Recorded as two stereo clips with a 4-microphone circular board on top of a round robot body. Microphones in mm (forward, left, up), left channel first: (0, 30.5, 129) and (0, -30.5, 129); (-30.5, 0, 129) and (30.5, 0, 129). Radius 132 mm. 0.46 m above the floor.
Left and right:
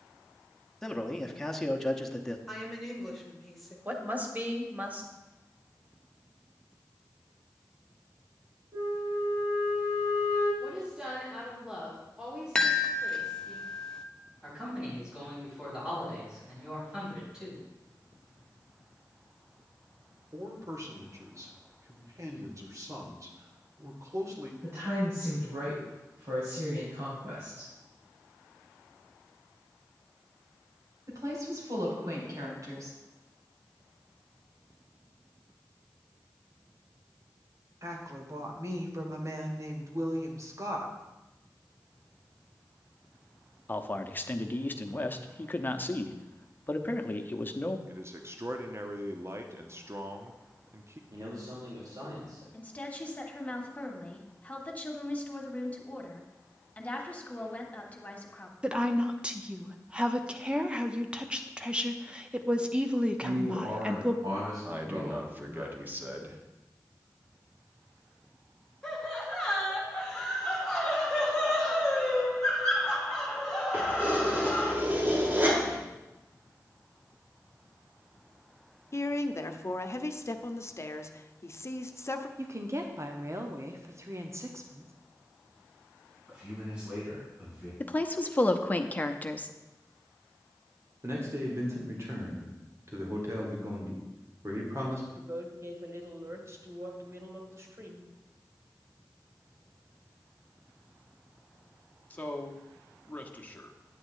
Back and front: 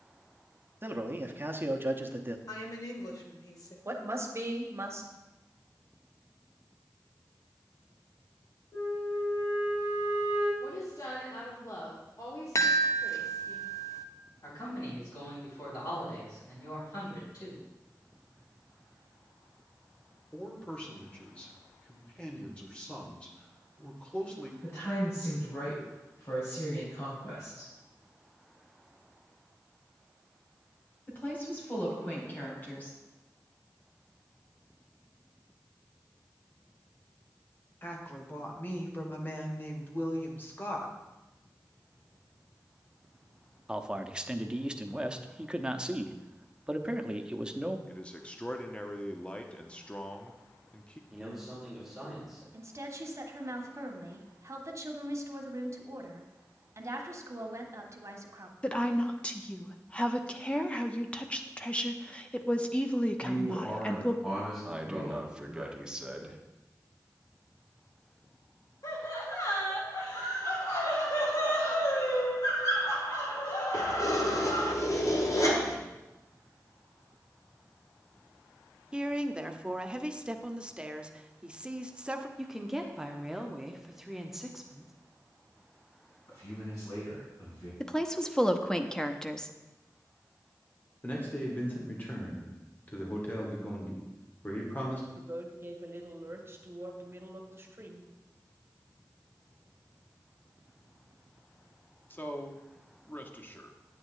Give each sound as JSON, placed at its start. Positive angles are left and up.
{"t": 0.8, "sound": "a man speaking", "azimuth_deg": 10, "distance_m": 1.1}
{"t": 2.5, "sound": "a woman speaking", "azimuth_deg": 180, "distance_m": 2.5}
{"t": 3.9, "sound": "a woman speaking", "azimuth_deg": -30, "distance_m": 1.7}
{"t": 8.7, "sound": "a flute", "azimuth_deg": -135, "distance_m": 4.5}
{"t": 10.6, "sound": "a woman speaking", "azimuth_deg": -165, "distance_m": 1.9}
{"t": 12.6, "sound": "a chime", "azimuth_deg": 165, "distance_m": 1.0}
{"t": 14.4, "sound": "a man speaking", "azimuth_deg": -170, "distance_m": 4.5}
{"t": 20.3, "sound": "a man speaking", "azimuth_deg": -110, "distance_m": 2.0}
{"t": 24.6, "sound": "a woman speaking", "azimuth_deg": -135, "distance_m": 4.0}
{"t": 31.1, "sound": "a woman speaking", "azimuth_deg": -120, "distance_m": 3.5}
{"t": 37.8, "sound": "a woman speaking", "azimuth_deg": -125, "distance_m": 1.8}
{"t": 43.7, "sound": "a man speaking", "azimuth_deg": 65, "distance_m": 0.9}
{"t": 47.9, "sound": "a man speaking", "azimuth_deg": -115, "distance_m": 0.9}
{"t": 51.1, "sound": "a man speaking", "azimuth_deg": -90, "distance_m": 2.5}
{"t": 52.5, "sound": "a woman speaking", "azimuth_deg": 30, "distance_m": 1.5}
{"t": 58.6, "sound": "a woman speaking", "azimuth_deg": -140, "distance_m": 1.0}
{"t": 63.2, "sound": "a man speaking", "azimuth_deg": -95, "distance_m": 5.5}
{"t": 64.7, "sound": "a man speaking", "azimuth_deg": -70, "distance_m": 1.5}
{"t": 68.8, "sound": "laughter", "azimuth_deg": 170, "distance_m": 3.5}
{"t": 73.7, "sound": "keys jangling", "azimuth_deg": -150, "distance_m": 1.6}
{"t": 78.9, "sound": "a woman speaking", "azimuth_deg": 70, "distance_m": 0.9}
{"t": 82.4, "sound": "a woman speaking", "azimuth_deg": -85, "distance_m": 1.1}
{"t": 86.3, "sound": "a man speaking", "azimuth_deg": -165, "distance_m": 5.0}
{"t": 87.8, "sound": "a woman speaking", "azimuth_deg": 110, "distance_m": 0.9}
{"t": 91.0, "sound": "a man speaking", "azimuth_deg": -125, "distance_m": 2.0}
{"t": 95.2, "sound": "a woman speaking", "azimuth_deg": -50, "distance_m": 1.9}
{"t": 102.1, "sound": "a man speaking", "azimuth_deg": 140, "distance_m": 1.2}